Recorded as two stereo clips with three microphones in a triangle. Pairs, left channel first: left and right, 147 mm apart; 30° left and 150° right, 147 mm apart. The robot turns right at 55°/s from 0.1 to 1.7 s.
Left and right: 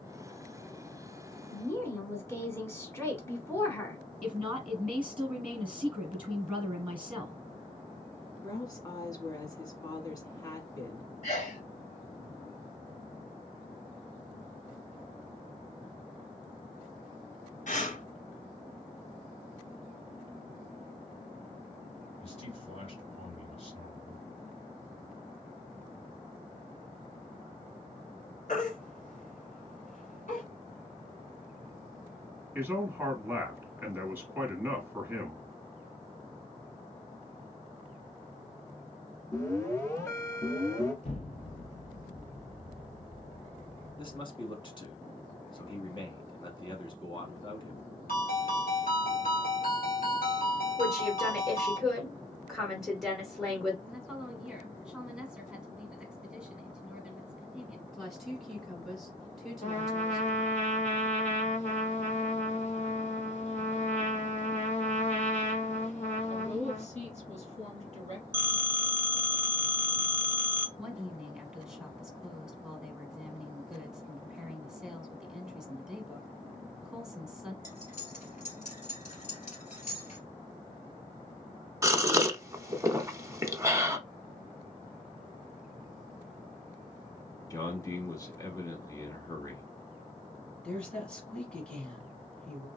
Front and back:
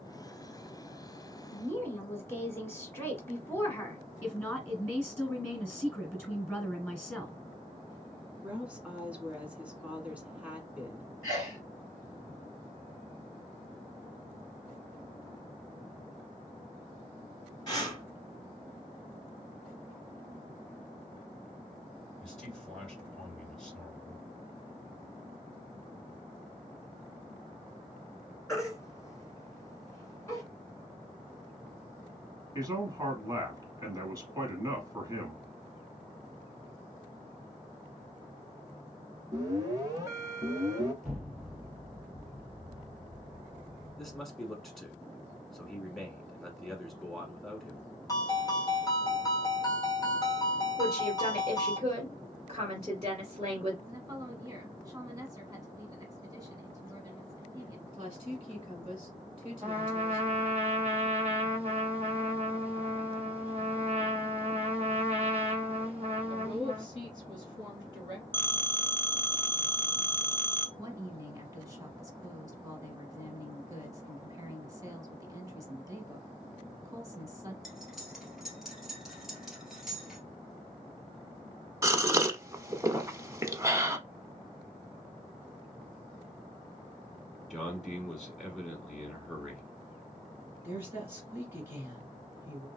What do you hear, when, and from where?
1.5 s a woman speaking: 50° left, 1.2 m; by 4.0 s 60° left, 1.2 m
4.2 s a woman speaking: 25° right, 1.4 m
8.4 s a woman speaking: 135° left, 1.6 m
11.2 s a sneeze: 85° left, 2 m
17.7 s breathing: 85° left, 2.5 m
22.2 s a man speaking: 115° left, 3 m
28.5 s a baby crying: 95° left, 2.5 m
32.5 s a man speaking: 145° right, 1.3 m
39.3 s an alarm: 155° left, 1.5 m
41.0 s an explosion: 120° left, 2.5 m
44.0 s a man speaking: 115° left, 1.2 m
48.1 s a ringtone: 95° left, 1.8 m
50.8 s a woman speaking: straight behind, 1.5 m
53.9 s a woman speaking: 165° right, 1.1 m
57.9 s a woman speaking: straight behind, 1.3 m
59.6 s a trumpet: 130° left, 1.2 m
66.3 s a woman speaking: 80° left, 2.5 m
68.3 s a phone ringing: 30° right, 0.7 m
70.8 s a woman speaking: 170° right, 1.1 m
77.6 s cutlery clinking: 120° left, 1.7 m
81.8 s a gasp: 120° right, 0.5 m
87.5 s a man speaking: 120° left, 1.1 m
90.6 s a woman speaking: 160° left, 1.5 m